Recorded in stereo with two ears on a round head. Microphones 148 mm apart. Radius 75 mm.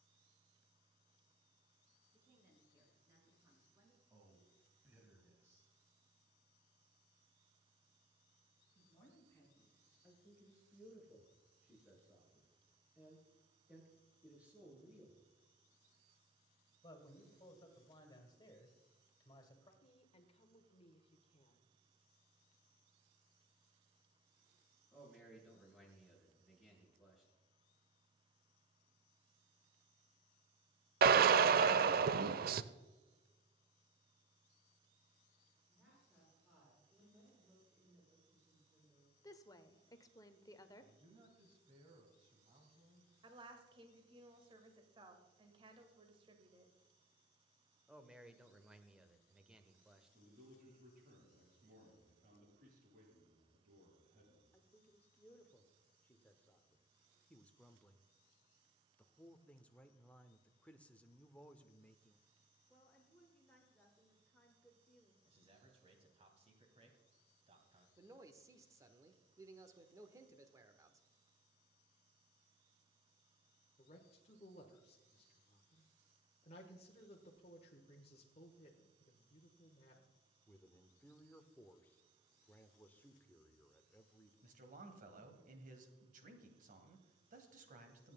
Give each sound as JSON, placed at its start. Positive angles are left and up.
{"t": 2.1, "sound": "a woman speaking", "side_deg": -15, "distance_m": 6.5}
{"t": 4.1, "sound": "a man speaking", "side_deg": -15, "distance_m": 2.5}
{"t": 8.7, "sound": "a woman speaking", "side_deg": 15, "distance_m": 5.0}
{"t": 10.0, "sound": "a man speaking", "side_deg": -10, "distance_m": 6.0}
{"t": 16.8, "sound": "a man speaking", "side_deg": 25, "distance_m": 2.5}
{"t": 19.8, "sound": "a woman speaking", "side_deg": 35, "distance_m": 1.3}
{"t": 24.9, "sound": "a man speaking", "side_deg": 0, "distance_m": 6.5}
{"t": 31.0, "sound": "a drill", "side_deg": -60, "distance_m": 0.6}
{"t": 35.7, "sound": "a woman speaking", "side_deg": -10, "distance_m": 7.0}
{"t": 39.2, "sound": "a woman speaking", "side_deg": 20, "distance_m": 1.0}
{"t": 40.8, "sound": "a man speaking", "side_deg": -35, "distance_m": 3.0}
{"t": 43.2, "sound": "a woman speaking", "side_deg": -30, "distance_m": 1.9}
{"t": 47.9, "sound": "a man speaking", "side_deg": -5, "distance_m": 1.2}
{"t": 50.1, "sound": "a man speaking", "side_deg": -55, "distance_m": 7.5}
{"t": 54.5, "sound": "a man speaking", "side_deg": 10, "distance_m": 1.3}
{"t": 57.3, "sound": "a man speaking", "side_deg": 10, "distance_m": 0.8}
{"t": 62.7, "sound": "a woman speaking", "side_deg": 5, "distance_m": 1.6}
{"t": 65.2, "sound": "a man speaking", "side_deg": -40, "distance_m": 3.0}
{"t": 68.0, "sound": "a man speaking", "side_deg": -20, "distance_m": 1.1}
{"t": 73.8, "sound": "a man speaking", "side_deg": 40, "distance_m": 1.3}
{"t": 80.5, "sound": "a man speaking", "side_deg": 10, "distance_m": 1.0}
{"t": 84.4, "sound": "a man speaking", "side_deg": -50, "distance_m": 2.0}